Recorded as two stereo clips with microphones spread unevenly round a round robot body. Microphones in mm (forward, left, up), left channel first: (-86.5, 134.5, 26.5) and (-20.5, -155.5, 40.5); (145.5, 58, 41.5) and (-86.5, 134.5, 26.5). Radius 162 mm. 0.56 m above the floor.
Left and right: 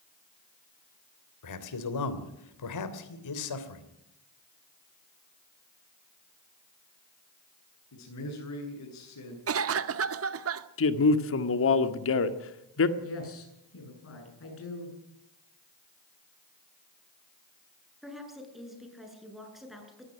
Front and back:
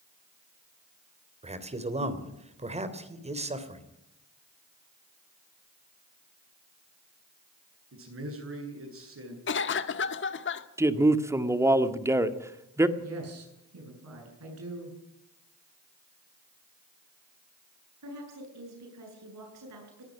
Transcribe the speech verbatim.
Perhaps he is alone. Perhaps he is suffering. It's misery, it's sin. She had moved from the wall of the garret. Ver- yes, he replied, I do. Perhaps it is because he walks about the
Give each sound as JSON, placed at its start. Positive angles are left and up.
{"t": 1.4, "sound": "a man speaking", "azimuth_deg": 100, "distance_m": 3.0}
{"t": 7.9, "sound": "a man speaking", "azimuth_deg": 130, "distance_m": 9.5}
{"t": 9.5, "sound": "a cough", "azimuth_deg": -50, "distance_m": 1.4}
{"t": 10.8, "sound": "a man speaking", "azimuth_deg": 90, "distance_m": 1.7}
{"t": 13.0, "sound": "a woman speaking", "azimuth_deg": 145, "distance_m": 8.0}
{"t": 18.0, "sound": "a woman speaking", "azimuth_deg": -165, "distance_m": 7.5}